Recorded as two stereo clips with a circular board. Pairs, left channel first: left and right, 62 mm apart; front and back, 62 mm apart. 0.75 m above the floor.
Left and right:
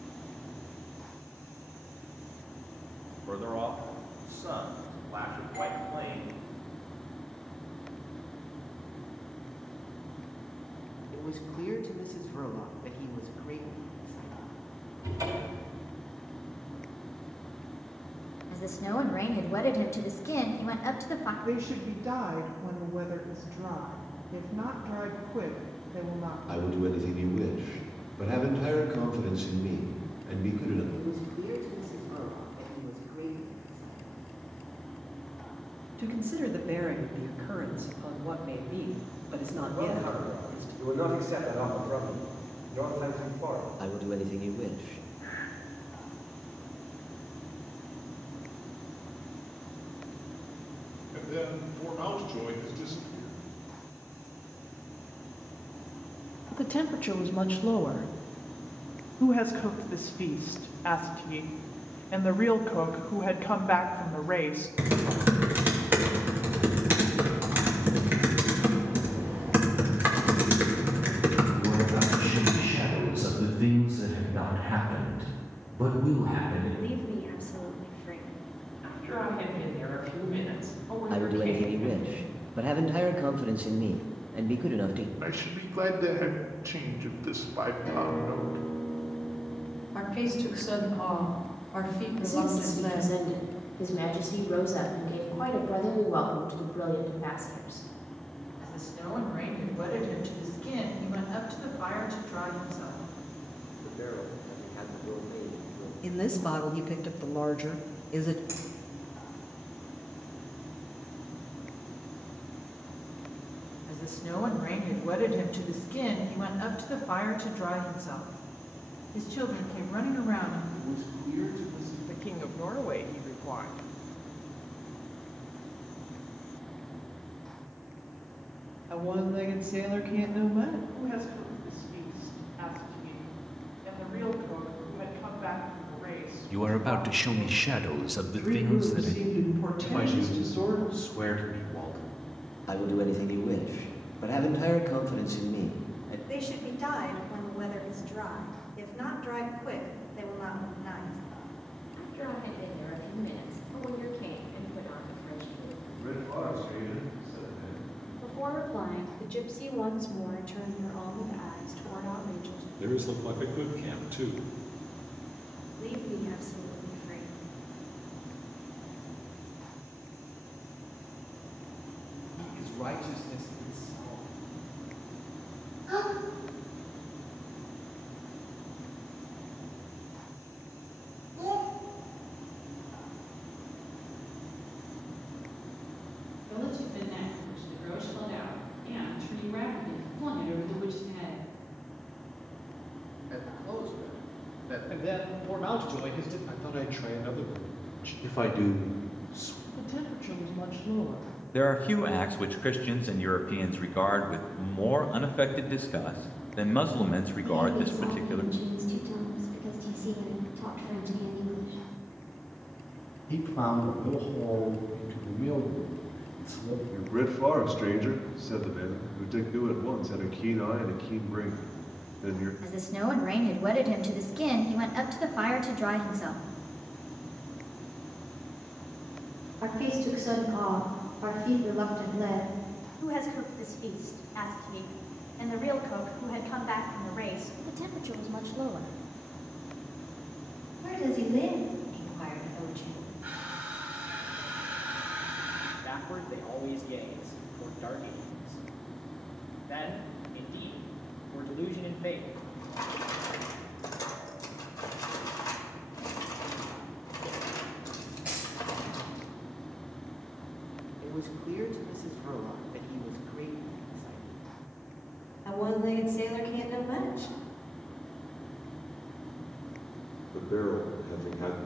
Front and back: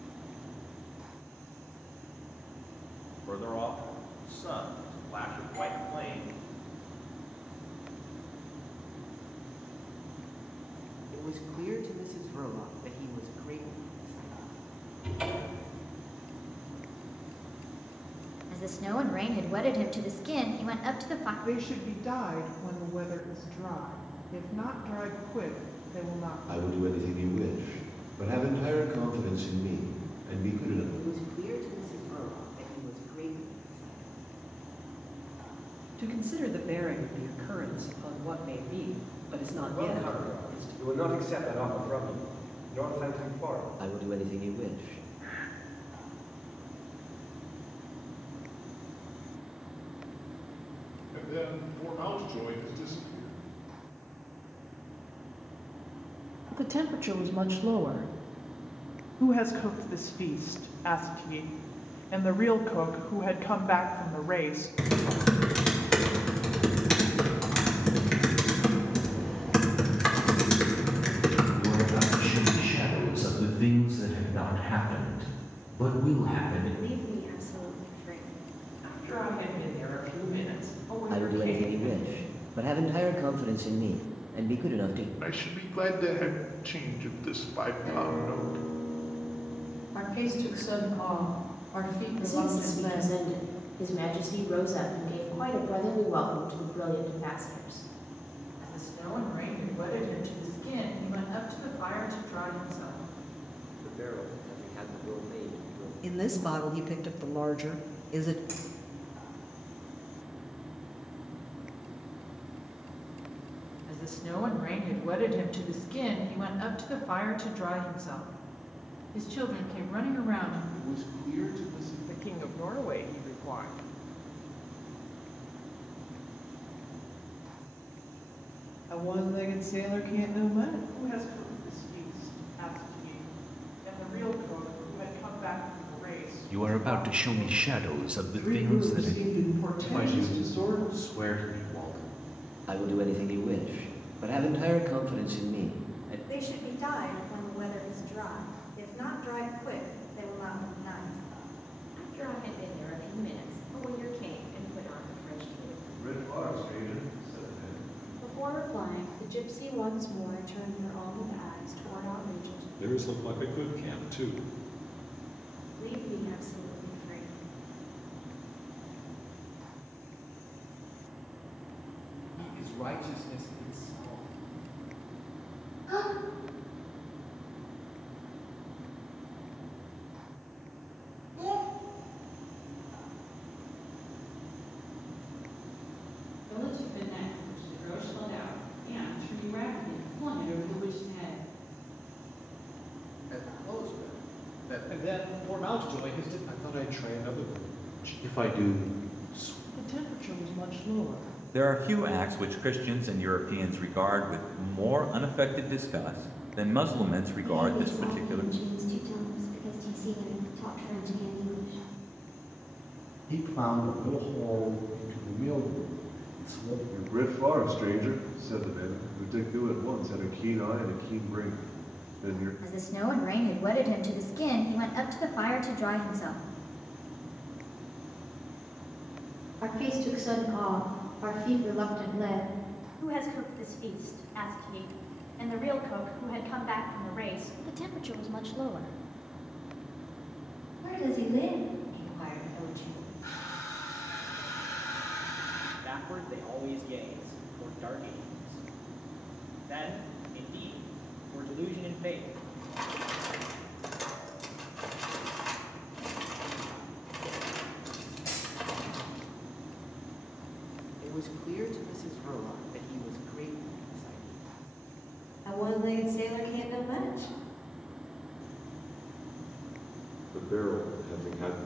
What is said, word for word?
Further off, sun, flash of white flame. It was clear to Missus Verloc that he was greatly excited. As the snow and rain had wetted him to the skin, he went up to the fire. They should be dyed when the weather is dry. If not dried quick, they will not. I will do anything you wish, but have entire confidence in me, and be good enough. It was clear to Missus Verloc that he was greatly excited. To consider the bearing of the occurrence upon what may be, but is not well, yet, is to... You will not accept that offer from me. Nor fancy for it. I will do anything you wish. And then poor Mousejoy has disappeared. The temperature was much lower. Who has cooked this feast? Asked he, and the real cook, who had come back from the race, you are about to shoot shadows of the things that have not happened, but will happen. Leave me absolutely free. After I had been there a few minutes, I will do anything you wish, but have entire confidence in me, and be good enough to... I should be glad to have change of this five-pound note. Our pace took sudden awe. Our feet reluctant. As soon as the speech was ended, His Majesty rose up and gave quite a brotherly welcome to the brilliant ambassadors. As the snow and rain had wetted him to the skin, he went up to the fire to dry himself. The barrel, having had the will made, will... In this bottle he picked up the larger. Is it... As the snow and rain had wetted him to the skin, he went up to the fire to dry himself. His children came running around him. It was clear to Missus The King of Norway, he replied. A one-legged sailor can't know much. Who has cooked this feast? Asked he, and the real cook, who had come back from the race. You are about to show me shadows of the Three things that seemed portentous to sword. Swear to me, Walter. I will do anything you wish, but have entire confidence in me. They should be dyed when the weather is dry. If not dried quick, they will not look nice. After I had been there a few minutes, Owen your cake and put on a fresh cape. Red bar, stranger, said the man. Before replying, the gypsy once more turned her almond eyes toward Outrageous. Theirs looked like a good camp, too. Leave me absolutely free. He is righteousness itself. Phyllis took the net which the Drosh held out, and, turning rapidly, flung it over the witch's head. And the clothesman, that... And then poor Mousejoy has... I thought I'd try another one. If I do... The temperature was much lower. There are few acts which Christians and Europeans regard with more unaffected disgust than Muslims regard this particular... James two tongues because T C had talked French and English. He found a little hole into the mill room and slid. You're Brit Favre, stranger, said the man, who Dick knew at once had a keen eye and a keen brain. Then you're... As the snow and rain had wetted him to the skin, he went up to the fire to dry himself. Our pace took sudden awe. Our feet reluctant led. Who has cooked this feast? Asked he, and the real cook, who had come back from the race. The temperature was much lower. Where does he live? Inquired Eligible. Backward they always gaze, toward dark ages. Then, indeed, for delusion and faith. It was clear to Missus Verloc that he was greatly excited. A one-legged sailor can't know much. The barrel, having had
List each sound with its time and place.
3.3 s a man speaking: 15° right, 0.8 m; by 6.3 s 65° right, 2.5 m
5.5 s a doorbell: 25° right, 4.5 m
11.1 s a man speaking: 140° left, 0.9 m
15.0 s a cupboard door: 90° right, 3.5 m
18.5 s a woman speaking: 95° left, 0.8 m
21.4 s a woman speaking: 80° right, 0.7 m
26.5 s a man speaking: 160° right, 1.3 m
30.9 s a man speaking: 75° right, 2.5 m
36.0 s a man speaking: 130° right, 1.1 m
39.7 s a man speaking: 75° right, 3 m
43.8 s a man speaking: 175° right, 0.6 m
45.2 s breathing: 85° left, 1.1 m
51.1 s a man speaking: 5° right, 3.5 m
56.5 s a woman speaking: 150° left, 0.7 m
59.2 s a woman speaking: 40° left, 0.6 m
64.8 s typing on a keyboard: 70° right, 1.1 m
71.6 s a man speaking: 35° right, 2.0 m
76.8 s a woman speaking: 35° left, 1.8 m
78.8 s a woman speaking: 10° left, 4 m
81.1 s a man speaking: 145° right, 0.6 m
85.2 s a man speaking: 65° right, 1.1 m
87.8 s a guitar: 35° left, 2.5 m
90.0 s a woman speaking: 10° left, 2.5 m
92.2 s a woman speaking: 45° left, 1.6 m
98.6 s a woman speaking: 15° left, 4 m
103.8 s a man speaking: 95° left, 1.4 m
106.0 s a woman speaking: 90° left, 0.6 m
108.5 s a finger snap: 50° right, 2.5 m
113.9 s a woman speaking: 65° left, 1.1 m
119.1 s a woman speaking: 75° left, 1.1 m
120.7 s a man speaking: 90° right, 1.3 m
122.1 s a woman speaking: 35° left, 0.7 m
128.9 s a woman speaking: 30° right, 1.1 m
130.9 s a woman speaking: 30° right, 3 m
136.5 s a man speaking: 175° right, 0.5 m
138.2 s a woman speaking: 5° left, 4 m
139.8 s a man speaking: 25° left, 2 m
142.7 s a man speaking: 125° left, 1.1 m
146.3 s a woman speaking: 15° left, 2.5 m
152.0 s a woman speaking: 60° left, 1.3 m
155.8 s a man speaking: 45° right, 4 m
158.2 s a woman speaking: 20° left, 1.7 m
162.8 s a man speaking: 35° right, 1.8 m
165.8 s a woman speaking: 5° left, 2.5 m
172.4 s a man speaking: 35° left, 1.2 m
175.9 s a gasp: 10° right, 2.5 m
181.4 s a child speaking: 125° right, 1.6 m
186.5 s a woman speaking: 5° right, 4 m
193.3 s a man speaking: 40° right, 1.4 m
194.9 s a man speaking: 30° left, 1.0 m
196.5 s a man speaking: 40° left, 1.3 m
198.2 s a man speaking: 60° left, 1.5 m
199.7 s a woman speaking: 70° left, 1.0 m
201.5 s a man speaking: 145° left, 0.6 m
207.4 s a woman speaking: 35° right, 2.5 m
213.3 s a man speaking: 45° left, 2.5 m
216.9 s a man speaking: 175° right, 0.9 m
222.6 s a woman speaking: 5° right, 1.1 m
229.6 s a woman speaking: 115° right, 1.6 m
233.0 s a woman speaking: 55° left, 1.9 m
237.6 s a woman speaking: 95° right, 0.7 m
240.8 s a woman speaking: 20° left, 4 m
243.2 s crushing: 25° right, 1.3 m
245.8 s a man speaking: 130° left, 1.2 m
252.3 s a drawer: 90° left, 1.1 m
258.2 s a dropped coin: 20° right, 3 m
261.0 s a man speaking: 70° right, 1.0 m
265.4 s a woman speaking: 40° left, 2.5 m
270.3 s a man speaking: 75° left, 1.4 m